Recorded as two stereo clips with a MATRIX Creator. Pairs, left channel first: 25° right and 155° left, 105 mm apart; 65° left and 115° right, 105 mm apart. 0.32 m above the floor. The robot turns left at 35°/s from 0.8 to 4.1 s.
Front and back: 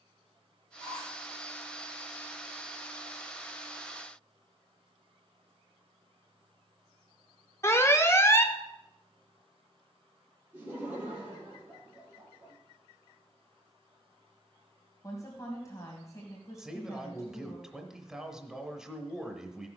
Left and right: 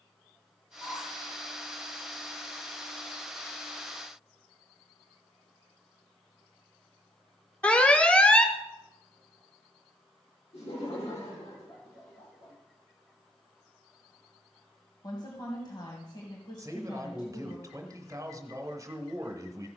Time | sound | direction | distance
0.8 | a squeak | 175° left | 6.5 m
7.6 | an alarm | straight ahead | 0.9 m
10.5 | laughter | 80° left | 8 m
15.0 | a woman speaking | 30° left | 2.5 m
16.6 | a man speaking | 120° right | 1.4 m